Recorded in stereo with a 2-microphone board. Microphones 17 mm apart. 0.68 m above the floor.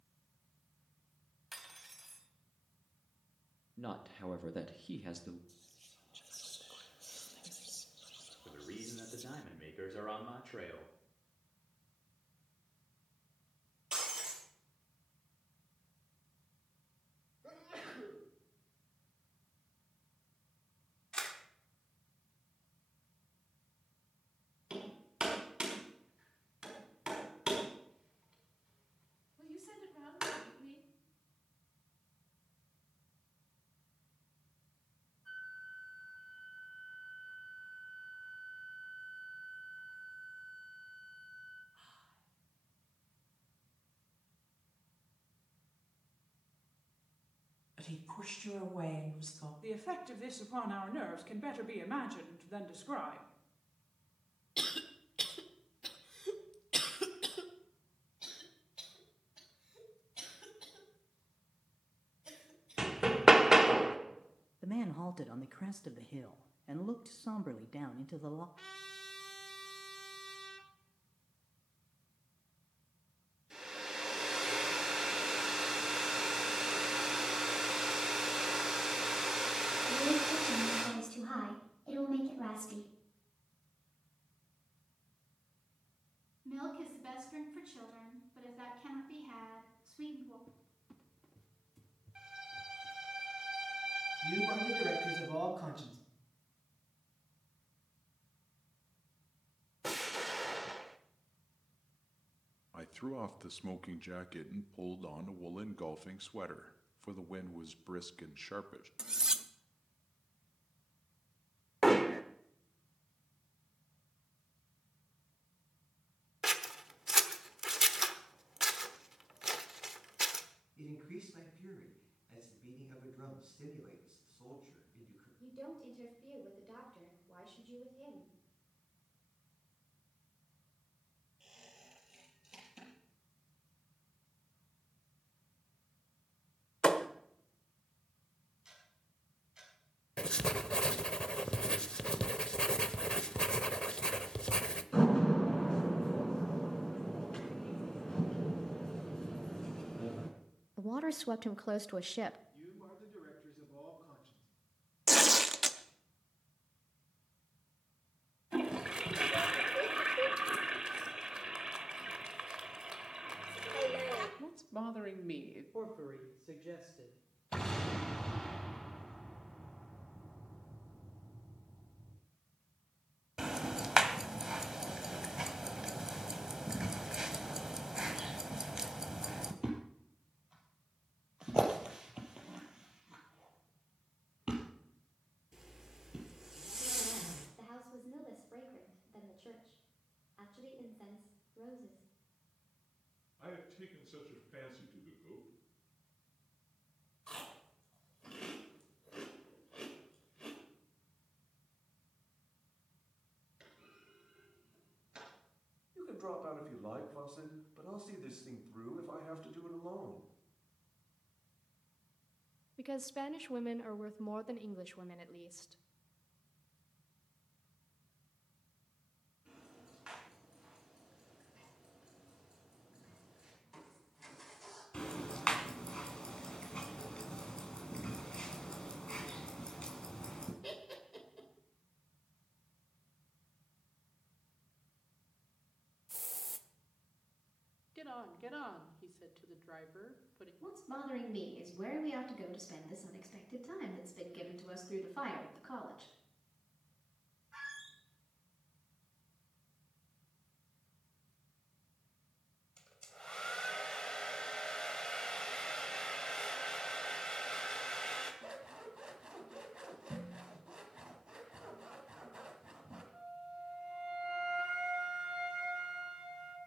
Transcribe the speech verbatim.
Not, however, that he has the... For the reason that the diamond makers are on my trail. But he pushed you away and was gone. The effect of this upon our nerves can better be imagined than described. The man halted on the crest of the hill and looked somberly down into the lo- Too high. It will make it raspy. Milk is the best drink for children, but if that cannot be had, sweetened water. You are the directors of all conscience. I threw off the smoking jacket and pulled on a woolen golfing sweater, for the wind was brisk and sharpish. It increased my fury, as the beating of a drum stimulates the soldier into... You don't interfere with the doctor. Why should you with him? The water swept him close to a ship. You are the directors of all conscience. What's bothering me? Porphyry suggested. Actually, incense, roses. I have taken such a fancy to the goat. You can drop out if you like, Fawcett, but I'll see this thing through if I have to do it alone. Because Spanish women are worth more than English women, at least. Get on, get on, he said to the driver, putting... What's bothering me is where we ought to go to spend this unexpected time that's been given to us through the fire at the college.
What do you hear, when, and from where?
1.5 s cutlery clinking: 15° right (ahead or behind), 2.5 m
3.8 s a man speaking: 10° left (ahead or behind), 0.9 m
5.5 s whispering: 10° left (ahead or behind), 0.6 m
8.4 s a man speaking: 30° left (ahead or behind), 1.5 m
13.9 s breaking glass: 50° right (ahead or behind), 10 m
17.4 s a sneeze: 70° right (ahead or behind), 3.5 m
21.1 s a camera shutter: 60° left (ahead or behind), 2.5 m
24.7 s hammering: 70° right (ahead or behind), 5 m
29.4 s a woman speaking: 20° right (ahead or behind), 5 m
35.2 s a flute: 35° left (ahead or behind), 2.5 m
41.7 s whispering: 30° right (ahead or behind), 9 m
47.8 s a woman speaking: 55° left (ahead or behind), 5 m
49.6 s a woman speaking: 20° right (ahead or behind), 2 m
54.6 s a cough: 35° left (ahead or behind), 1.5 m
58.2 s a cough: 65° right (ahead or behind), 4.5 m
62.8 s hammering: 30° right (ahead or behind), 1.0 m
64.6 s a man speaking: 35° left (ahead or behind), 0.5 m
68.6 s a trumpet: 20° left (ahead or behind), 1.7 m
73.5 s a hair dryer: 40° right (ahead or behind), 9 m
79.8 s a woman speaking: 75° left (ahead or behind), 5.5 m
86.5 s a woman speaking: 85° right, 6.5 m
90.5 s a cupboard door: 10° left (ahead or behind), 1.2 m
92.2 s a violin: 75° right (ahead or behind), 3 m
94.2 s a man speaking: 5° right (ahead or behind), 6.5 m
99.8 s an explosion: 5° left (ahead or behind), 0.7 m
102.7 s a man speaking: 10° left (ahead or behind), 0.6 m
109.0 s cutlery clinking: 45° right (ahead or behind), 0.6 m
111.8 s hammering: 15° left (ahead or behind), 1.0 m
116.4 s scissors: 35° right (ahead or behind), 0.9 m
120.8 s a man speaking: 80° right, 6.5 m
125.4 s a woman speaking: 5° right (ahead or behind), 3.5 m
131.4 s a squeak: 30° right (ahead or behind), 8 m
136.8 s a thud: 85° left, 0.8 m
138.7 s ticking: 50° right (ahead or behind), 5.5 m
140.2 s writing: 75° left (ahead or behind), 0.8 m
144.9 s a door slam: 60° left (ahead or behind), 5 m
150.8 s a woman speaking: 15° right (ahead or behind), 0.5 m
152.5 s a man speaking: 60° left (ahead or behind), 6.5 m
155.1 s tearing paper: 5° right (ahead or behind), 0.6 m
158.5 s a toilet flushing: 60° right (ahead or behind), 1.1 m
164.4 s a woman speaking: 40° left (ahead or behind), 1.2 m
165.7 s a man speaking: 70° right (ahead or behind), 1.7 m
167.5 s an explosion: 45° left (ahead or behind), 7.5 m
173.4 s ticking: 40° right (ahead or behind), 1.3 m
179.6 s a thud: 50° right (ahead or behind), 3 m
185.5 s a zipper: 40° right (ahead or behind), 3.5 m
187.6 s a woman speaking: 15° right (ahead or behind), 2.5 m
193.4 s a man speaking: 30° right (ahead or behind), 7.5 m
197.3 s chewing: 60° left (ahead or behind), 3 m
203.6 s a clunk: 85° right, 5.5 m
205.9 s a man speaking: 75° right (ahead or behind), 3.5 m
212.8 s a woman speaking: 25° left (ahead or behind), 0.6 m
219.4 s ticking: 80° right, 9 m
223.6 s crushing: 20° left (ahead or behind), 5.5 m
224.9 s ticking: 80° left, 2.5 m
230.6 s laughter: centre (ahead or behind), 2.5 m
236.1 s a hiss: 5° right (ahead or behind), 0.7 m
237.9 s a woman speaking: 20° left (ahead or behind), 1.6 m
240.6 s a woman speaking: 45° left (ahead or behind), 5.5 m
247.5 s a squeak: 35° right (ahead or behind), 6 m
252.8 s a hair dryer: 60° left (ahead or behind), 2.0 m
258.4 s scissors: 80° right, 2 m
263.1 s a flute: 80° right, 4 m